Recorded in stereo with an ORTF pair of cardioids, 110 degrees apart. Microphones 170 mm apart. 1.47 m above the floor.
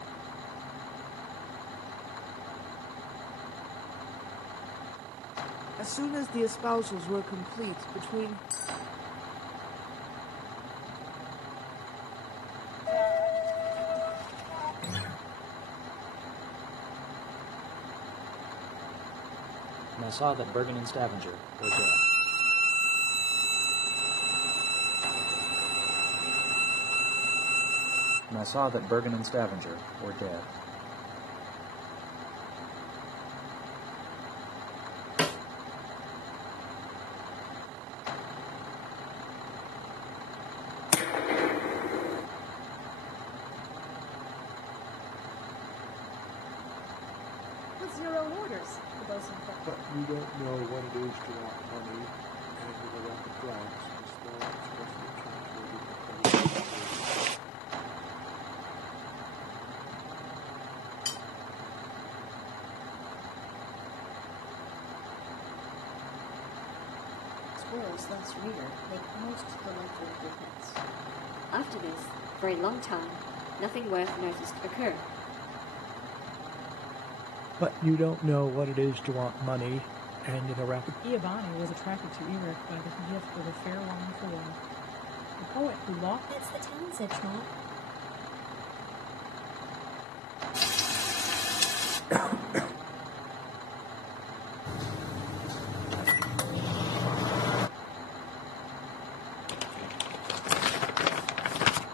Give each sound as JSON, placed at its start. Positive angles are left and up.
{"t": 5.8, "sound": "a woman speaking", "azimuth_deg": 15, "distance_m": 1.4}
{"t": 8.5, "sound": "a bell", "azimuth_deg": 65, "distance_m": 3.0}
{"t": 12.9, "sound": "a dropped coin", "azimuth_deg": 50, "distance_m": 3.0}
{"t": 14.8, "sound": "a guitar", "azimuth_deg": 15, "distance_m": 0.8}
{"t": 20.0, "sound": "a man speaking", "azimuth_deg": -30, "distance_m": 1.3}
{"t": 21.6, "sound": "a violin", "azimuth_deg": -40, "distance_m": 1.0}
{"t": 28.3, "sound": "a man speaking", "azimuth_deg": -15, "distance_m": 1.1}
{"t": 35.2, "sound": "a snare drum", "azimuth_deg": 10, "distance_m": 1.3}
{"t": 40.9, "sound": "a gunshot", "azimuth_deg": 65, "distance_m": 1.6}
{"t": 47.8, "sound": "a woman speaking", "azimuth_deg": 15, "distance_m": 1.4}
{"t": 49.6, "sound": "a man speaking", "azimuth_deg": 20, "distance_m": 1.5}
{"t": 56.2, "sound": "a splash", "azimuth_deg": -45, "distance_m": 0.8}
{"t": 61.0, "sound": "cutlery clinking", "azimuth_deg": 50, "distance_m": 3.0}
{"t": 67.6, "sound": "a woman speaking", "azimuth_deg": 65, "distance_m": 3.0}
{"t": 71.5, "sound": "a woman speaking", "azimuth_deg": 45, "distance_m": 2.5}
{"t": 77.6, "sound": "a man speaking", "azimuth_deg": -10, "distance_m": 0.6}
{"t": 81.0, "sound": "a woman speaking", "azimuth_deg": 45, "distance_m": 1.1}
{"t": 86.3, "sound": "a woman speaking", "azimuth_deg": -35, "distance_m": 1.4}
{"t": 90.5, "sound": "frying", "azimuth_deg": 20, "distance_m": 1.6}
{"t": 92.1, "sound": "a cough", "azimuth_deg": -10, "distance_m": 0.8}
{"t": 94.7, "sound": "a microwave", "azimuth_deg": 25, "distance_m": 0.7}
{"t": 99.5, "sound": "crumpling", "azimuth_deg": 50, "distance_m": 0.8}